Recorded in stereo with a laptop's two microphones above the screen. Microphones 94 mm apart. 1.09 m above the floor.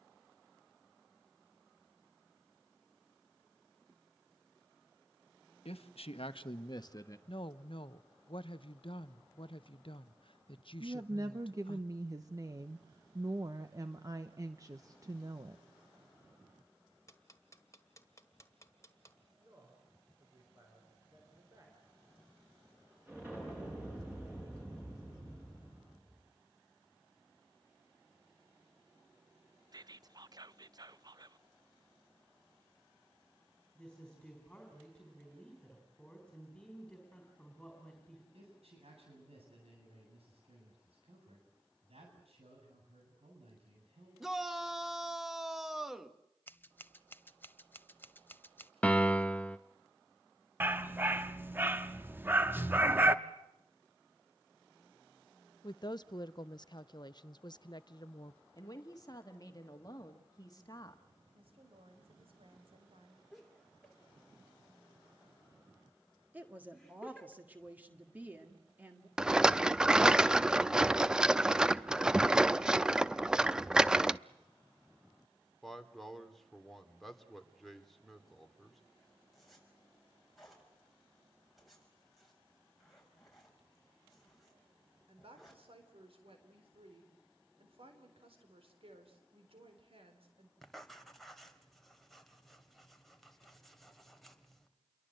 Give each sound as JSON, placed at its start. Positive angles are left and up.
{"t": 5.7, "sound": "a man speaking", "side_deg": 75, "distance_m": 1.3}
{"t": 7.3, "sound": "a woman speaking", "side_deg": 60, "distance_m": 0.9}
{"t": 10.8, "sound": "a woman speaking", "side_deg": -35, "distance_m": 0.8}
{"t": 17.1, "sound": "ticking", "side_deg": 35, "distance_m": 1.9}
{"t": 19.4, "sound": "a man speaking", "side_deg": -35, "distance_m": 5.0}
{"t": 23.1, "sound": "an explosion", "side_deg": -20, "distance_m": 7.0}
{"t": 29.7, "sound": "whispering", "side_deg": -40, "distance_m": 0.7}
{"t": 33.8, "sound": "a woman speaking", "side_deg": 5, "distance_m": 4.5}
{"t": 38.3, "sound": "a man speaking", "side_deg": -80, "distance_m": 9.0}
{"t": 44.2, "sound": "a shout", "side_deg": -5, "distance_m": 1.1}
{"t": 46.5, "sound": "scissors", "side_deg": 20, "distance_m": 1.0}
{"t": 48.8, "sound": "a piano", "side_deg": 15, "distance_m": 0.8}
{"t": 50.6, "sound": "a dog barking", "side_deg": -20, "distance_m": 0.8}
{"t": 55.6, "sound": "a woman speaking", "side_deg": 45, "distance_m": 0.7}
{"t": 58.5, "sound": "a woman speaking", "side_deg": 40, "distance_m": 1.9}
{"t": 61.3, "sound": "a woman speaking", "side_deg": -70, "distance_m": 4.5}
{"t": 63.3, "sound": "laughter", "side_deg": 0, "distance_m": 3.5}
{"t": 66.3, "sound": "a woman speaking", "side_deg": -20, "distance_m": 1.8}
{"t": 69.2, "sound": "a rattle", "side_deg": -5, "distance_m": 0.5}
{"t": 75.6, "sound": "a man speaking", "side_deg": 5, "distance_m": 3.0}
{"t": 79.3, "sound": "a zipper", "side_deg": 0, "distance_m": 6.5}
{"t": 85.1, "sound": "a woman speaking", "side_deg": -75, "distance_m": 4.5}
{"t": 90.6, "sound": "writing", "side_deg": 0, "distance_m": 1.6}